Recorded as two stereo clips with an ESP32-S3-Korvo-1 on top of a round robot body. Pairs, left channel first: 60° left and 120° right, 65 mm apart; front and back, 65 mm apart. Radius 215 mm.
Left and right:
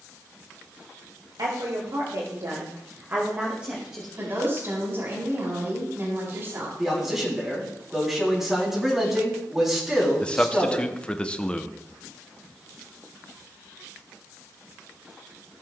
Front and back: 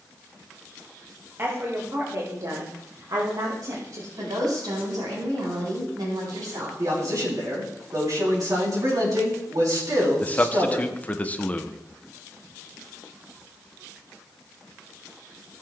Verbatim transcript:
As for your part, Lady Dunn, I will not attempt to... For those stones are in reality men like yourself. The opposition there, though showing signs of relenting, was still the substitute stubborn. For the saloon.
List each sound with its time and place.
1.4 s a woman speaking: 130° right, 3 m; by 4.1 s 160° left, 2.5 m
4.2 s a woman speaking: 170° right, 4.5 m
6.8 s a man speaking: 155° left, 4.5 m
10.2 s a man speaking: 15° left, 1.2 m